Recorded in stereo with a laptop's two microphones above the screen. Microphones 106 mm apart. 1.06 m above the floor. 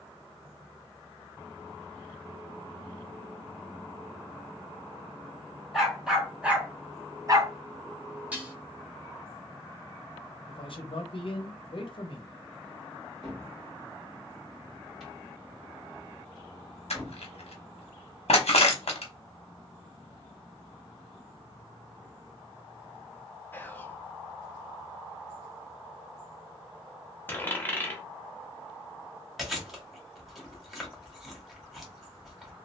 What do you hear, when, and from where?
5.7 s a dog barking: centre (ahead or behind), 1.6 m; by 7.5 s 40° right (ahead or behind), 0.8 m
8.3 s dishes clattering: 15° right (ahead or behind), 1.5 m
10.5 s a man speaking: 55° left (ahead or behind), 0.9 m
13.2 s a cupboard door: 5° left (ahead or behind), 1.7 m
16.9 s crushing: 80° left, 0.9 m
23.5 s whispering: 20° left (ahead or behind), 0.7 m
27.3 s a dropped coin: 20° left (ahead or behind), 0.8 m
29.4 s chewing: centre (ahead or behind), 1.7 m